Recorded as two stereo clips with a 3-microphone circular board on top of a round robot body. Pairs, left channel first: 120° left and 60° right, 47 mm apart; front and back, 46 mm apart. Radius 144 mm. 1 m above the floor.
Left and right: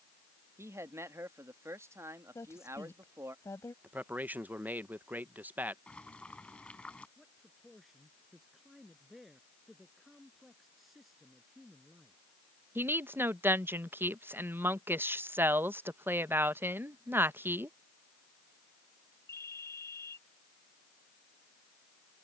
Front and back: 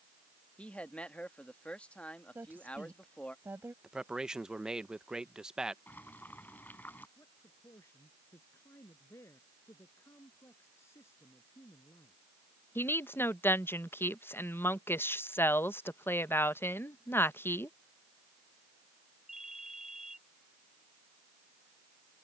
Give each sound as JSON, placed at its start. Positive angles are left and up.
{"t": 0.6, "sound": "a man speaking", "azimuth_deg": -60}
{"t": 2.4, "sound": "a woman speaking", "azimuth_deg": 135}
{"t": 3.8, "sound": "a man speaking", "azimuth_deg": -105}
{"t": 5.9, "sound": "boiling", "azimuth_deg": 55}
{"t": 7.2, "sound": "a man speaking", "azimuth_deg": 30}
{"t": 12.8, "sound": "a woman speaking", "azimuth_deg": -30}
{"t": 19.3, "sound": "a ringtone", "azimuth_deg": 105}